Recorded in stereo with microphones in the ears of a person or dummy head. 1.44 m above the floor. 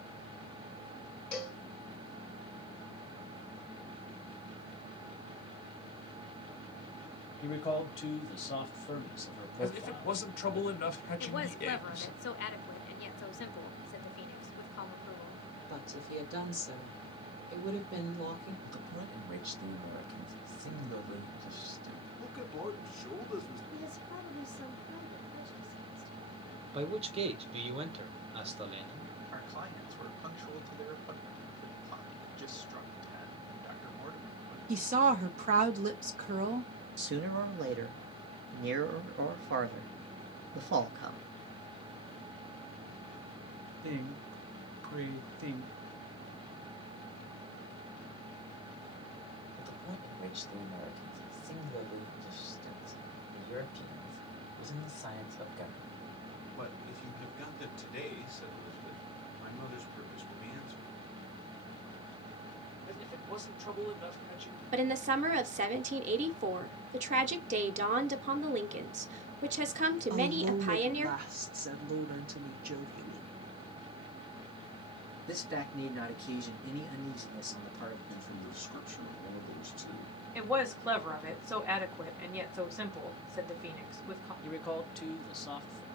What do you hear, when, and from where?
1.3 s a cowbell: 5° left (ahead or behind), 1.4 m
7.4 s a man speaking: 20° left (ahead or behind), 1.0 m
9.6 s a man speaking: 50° left (ahead or behind), 0.9 m
11.2 s a woman speaking: 65° left (ahead or behind), 0.7 m
15.7 s a woman speaking: 55° right (ahead or behind), 1.8 m
18.6 s a man speaking: 75° right (ahead or behind), 1.4 m
22.2 s a man speaking: 25° right (ahead or behind), 2.5 m
23.7 s a woman speaking: 45° right (ahead or behind), 1.8 m
26.7 s a man speaking: 35° right (ahead or behind), 0.8 m
29.3 s a man speaking: 25° right (ahead or behind), 1.4 m
34.7 s a woman speaking: 45° right (ahead or behind), 0.6 m
37.0 s a man speaking: 65° right (ahead or behind), 0.6 m
43.8 s a woman speaking: 80° right, 0.9 m
49.6 s a man speaking: 40° right (ahead or behind), 3 m
56.5 s a man speaking: 50° right (ahead or behind), 3.5 m
62.9 s a man speaking: 30° right (ahead or behind), 2 m
64.7 s a woman speaking: 45° right (ahead or behind), 0.7 m
70.1 s a woman speaking: 50° right (ahead or behind), 0.5 m
75.3 s a man speaking: 60° right (ahead or behind), 2 m
78.1 s a man speaking: 50° right (ahead or behind), 2 m
80.3 s a woman speaking: 10° right (ahead or behind), 1.1 m
84.4 s a man speaking: 5° left (ahead or behind), 0.6 m